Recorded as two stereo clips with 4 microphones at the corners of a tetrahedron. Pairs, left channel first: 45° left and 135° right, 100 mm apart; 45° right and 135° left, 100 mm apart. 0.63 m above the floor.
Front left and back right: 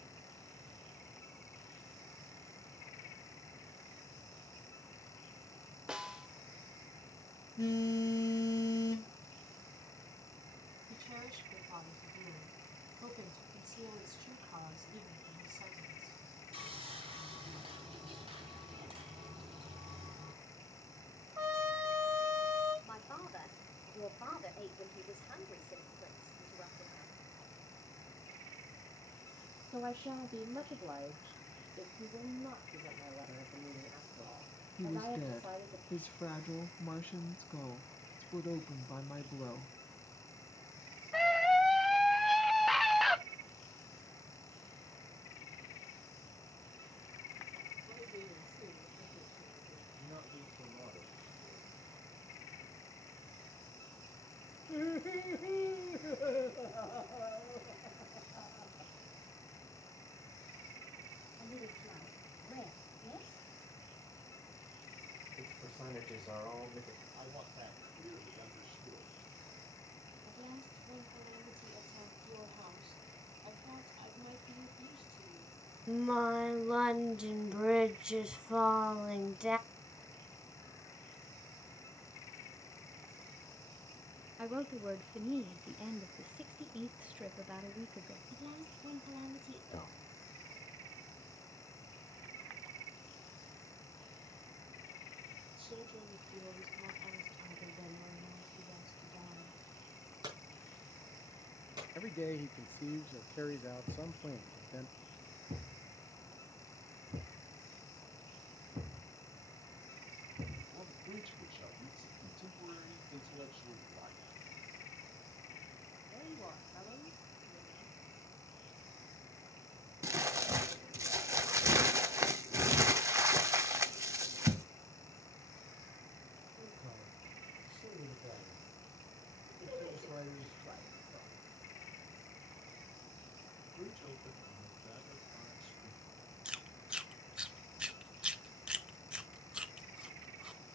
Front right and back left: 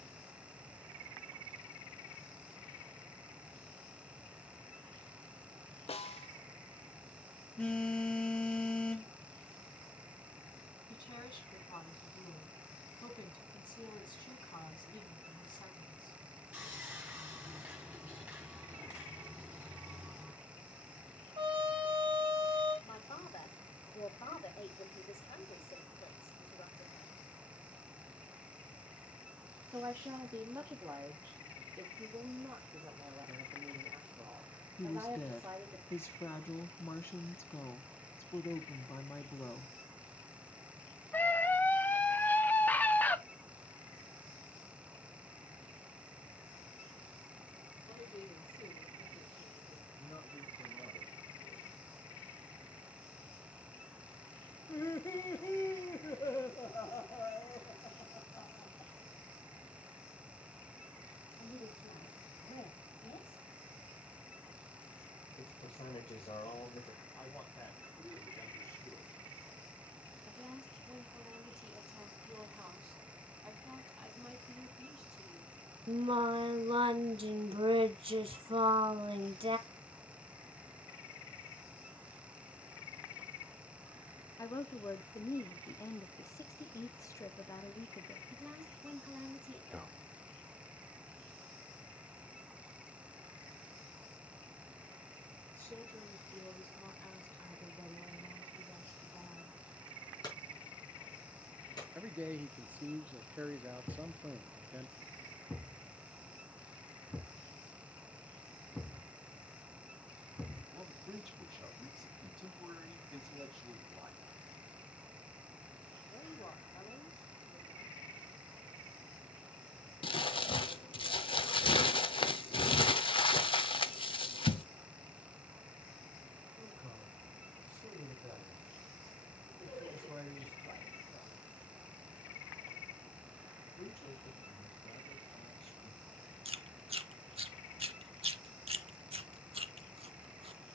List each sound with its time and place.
5.9 s a snare drum: 55° right, 0.6 m
7.6 s a phone buzzing: 25° left, 1.0 m
10.9 s a woman speaking: 90° right, 7 m
16.5 s sawing: 145° right, 5 m
21.4 s a trumpet: 165° left, 1.9 m
22.9 s a man speaking: 30° right, 2.5 m
29.7 s a woman speaking: 165° right, 1.6 m
34.8 s a woman speaking: 10° right, 0.8 m
41.1 s a scream: 45° right, 0.5 m
47.9 s a woman speaking: 80° right, 5 m
50.0 s a man speaking: 110° right, 3 m
54.7 s laughter: 5° right, 1.3 m
61.4 s a woman speaking: 25° right, 3.5 m
65.3 s a man speaking: 50° right, 3 m
67.1 s a man speaking: 110° right, 3.5 m
70.2 s a woman speaking: 140° right, 4.5 m
75.9 s singing: 145° left, 0.8 m
84.4 s a woman speaking: 65° right, 0.7 m
88.3 s a woman speaking: 140° right, 6 m
89.7 s a man speaking: 50° left, 1.2 m
95.5 s a woman speaking: 115° right, 5.5 m
100.2 s hammering: 90° right, 4.5 m
102.0 s a man speaking: 85° left, 0.5 m
103.9 s a thud: 125° right, 3 m
110.7 s a man speaking: 140° right, 3 m
116.1 s a woman speaking: 10° right, 1.4 m
120.0 s crumpling: 75° right, 0.6 m
126.5 s a man speaking: 145° right, 4.5 m
129.7 s a man speaking: 85° right, 3.5 m
133.6 s a man speaking: 40° right, 3 m
136.4 s chewing: 145° left, 0.7 m